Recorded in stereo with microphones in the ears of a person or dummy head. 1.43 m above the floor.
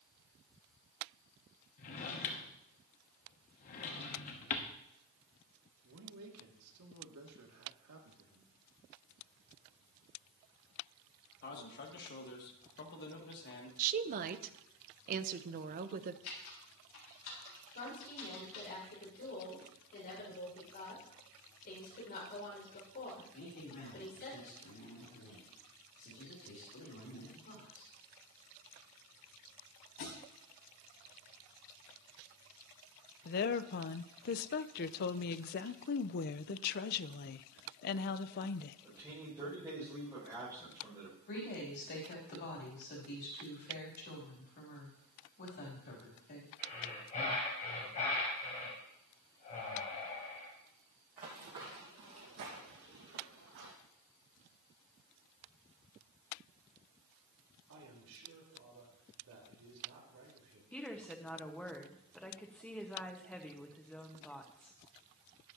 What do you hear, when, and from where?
1.8 s a drawer: 40° left (ahead or behind), 1.0 m
5.8 s a man speaking: 75° right (ahead or behind), 2 m
11.4 s a man speaking: 55° left (ahead or behind), 2 m
13.8 s a woman speaking: 40° right (ahead or behind), 0.6 m
16.3 s typing on a keyboard: 75° left (ahead or behind), 4 m
17.8 s a woman speaking: 50° left (ahead or behind), 5 m
23.3 s a man speaking: 55° left (ahead or behind), 2.5 m
30.0 s a thud: 55° left (ahead or behind), 3.5 m
33.2 s a woman speaking: 50° left (ahead or behind), 0.5 m
38.8 s a man speaking: 20° right (ahead or behind), 6 m
41.3 s a woman speaking: 55° left (ahead or behind), 3 m
46.6 s breathing: 35° left (ahead or behind), 1.7 m
51.2 s running footsteps: 40° right (ahead or behind), 2.5 m; by 53.7 s 70° right (ahead or behind), 5 m
57.7 s a man speaking: 70° right (ahead or behind), 4 m
60.7 s a woman speaking: 5° left (ahead or behind), 1.1 m